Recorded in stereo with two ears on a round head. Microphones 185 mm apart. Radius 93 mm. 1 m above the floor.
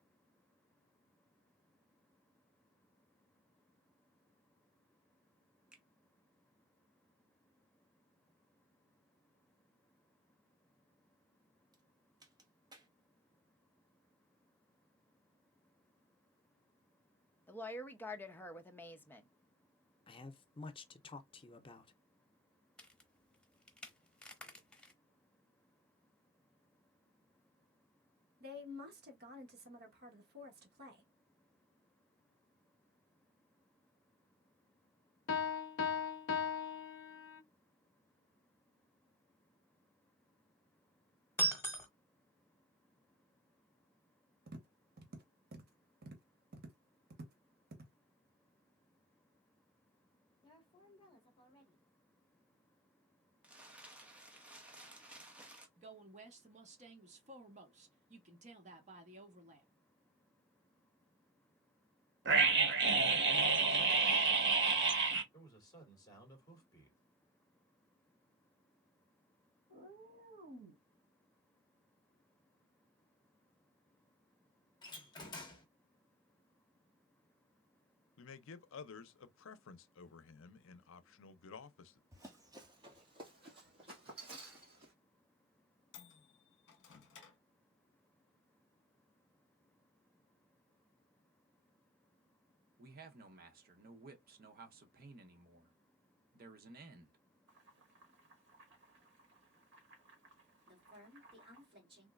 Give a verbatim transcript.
The lawyer regarded her with amazement. I have much to talk to you about. They must have gone into some other part of the forest to play. Going west, the Mustang was foremost. You can tell that by the overlap. There was a sudden sound of hoofbeat. We may give others a preference over him in optional good offices. We have no master, no whips, no house of pain anymore. There is an end. The firm, the unflinching,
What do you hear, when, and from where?
5.7 s a finger snap: 5° right (ahead or behind), 0.8 m
11.7 s a crack: 20° right (ahead or behind), 0.9 m
17.5 s a woman speaking: 10° left (ahead or behind), 0.6 m
20.1 s a man speaking: 25° left (ahead or behind), 0.5 m
22.8 s a crack: 5° left (ahead or behind), 0.9 m
28.4 s a woman speaking: 55° right (ahead or behind), 1.2 m
35.3 s a piano: 65° left (ahead or behind), 0.5 m
41.4 s breaking glass: 10° left (ahead or behind), 0.9 m
44.5 s tapping: 50° right (ahead or behind), 1.1 m
50.4 s a woman speaking: 25° left (ahead or behind), 1.5 m
53.4 s crumpling: 5° right (ahead or behind), 1.0 m
55.8 s a woman speaking: 35° right (ahead or behind), 1.1 m
62.2 s a scream: 60° right (ahead or behind), 1.2 m
65.3 s a man speaking: 20° left (ahead or behind), 1.9 m
69.7 s a cat meowing: 45° right (ahead or behind), 1.1 m
74.8 s a door slam: 20° left (ahead or behind), 1.3 m
78.2 s a man speaking: 65° left (ahead or behind), 0.5 m
82.1 s running footsteps: 15° right (ahead or behind), 1.2 m; by 84.9 s 30° right (ahead or behind), 3 m
85.9 s a microwave: 60° left (ahead or behind), 0.9 m
92.8 s a man speaking: 50° right (ahead or behind), 0.8 m
97.5 s boiling: 60° right (ahead or behind), 1.6 m
100.7 s a woman speaking: 30° right (ahead or behind), 3 m